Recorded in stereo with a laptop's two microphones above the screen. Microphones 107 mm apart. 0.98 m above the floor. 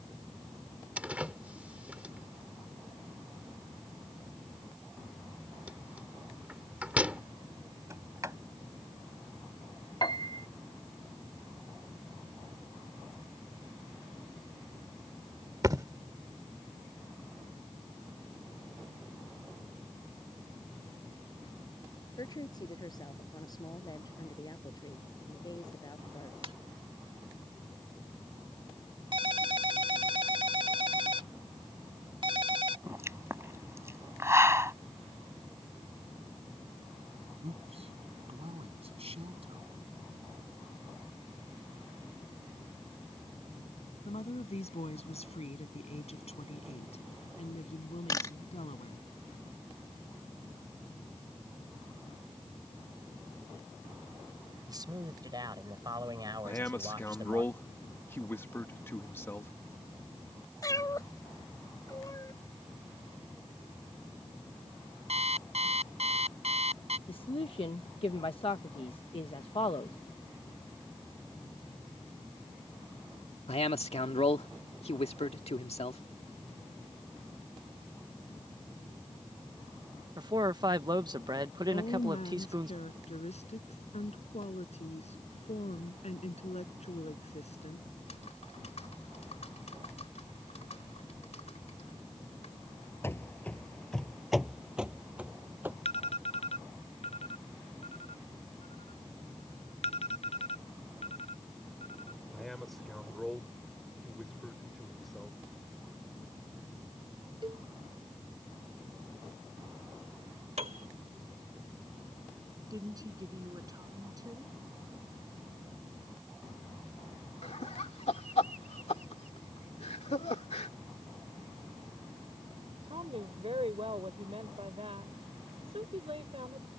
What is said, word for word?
Gertrude seated herself upon a small bench under the apple tree and gazed about the garden. Roofs, dwellings, shelter. The mother of these boys was freed at the age of twenty-eight and lived in Wilmington, Delaware. He smoothed it out in the following hours. I am a scoundrel, he whispered to himself. The solution given by Socrates is as follows. I am a scoundrel, he whispered to himself. For four or five loaves of bread, put in a couple of teaspoons. Characteristics and qualities form an intellectual existence. I am a scoundrel, he whispered to himself. Didn't he give you a tongue, too? Tom knew very well what he meant by that. Susie's lay found that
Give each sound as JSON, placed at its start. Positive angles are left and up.
{"t": 1.0, "sound": "a door slam", "side_deg": -15}
{"t": 7.9, "sound": "a sliding door", "side_deg": -30}
{"t": 10.0, "sound": "a piano", "side_deg": 45}
{"t": 15.6, "sound": "a thud", "side_deg": -35}
{"t": 22.2, "sound": "a woman speaking", "side_deg": 40}
{"t": 26.4, "sound": "a ringtone", "side_deg": -55}
{"t": 29.1, "sound": "a ringtone", "side_deg": -50}
{"t": 32.9, "sound": "a pop", "side_deg": -25}
{"t": 37.4, "sound": "a man speaking", "side_deg": -65}
{"t": 44.0, "sound": "a woman speaking", "side_deg": 75}
{"t": 48.1, "sound": "a camera shutter", "side_deg": 35}
{"t": 54.7, "sound": "a man speaking", "side_deg": -40}
{"t": 56.4, "sound": "a man speaking", "side_deg": 20}
{"t": 60.6, "sound": "a cat meowing", "side_deg": 35}
{"t": 65.1, "sound": "an alarm clock", "side_deg": -80}
{"t": 67.1, "sound": "a man speaking", "side_deg": 55}
{"t": 73.5, "sound": "a man speaking", "side_deg": 70}
{"t": 80.2, "sound": "a man speaking", "side_deg": -40}
{"t": 81.7, "sound": "a woman speaking", "side_deg": 85}
{"t": 88.0, "sound": "typing on a keyboard", "side_deg": 90}
{"t": 93.0, "sound": "running footsteps", "side_deg": 25}
{"t": 95.8, "sound": "an alarm", "side_deg": 75}
{"t": 102.3, "sound": "a man speaking", "side_deg": 0}
{"t": 107.4, "sound": "a cowbell", "side_deg": -45}
{"t": 110.6, "sound": "a piano", "side_deg": -85}
{"t": 112.7, "sound": "a woman speaking", "side_deg": -35}
{"t": 117.4, "sound": "laughter", "side_deg": 80}
{"t": 122.8, "sound": "a woman speaking", "side_deg": -65}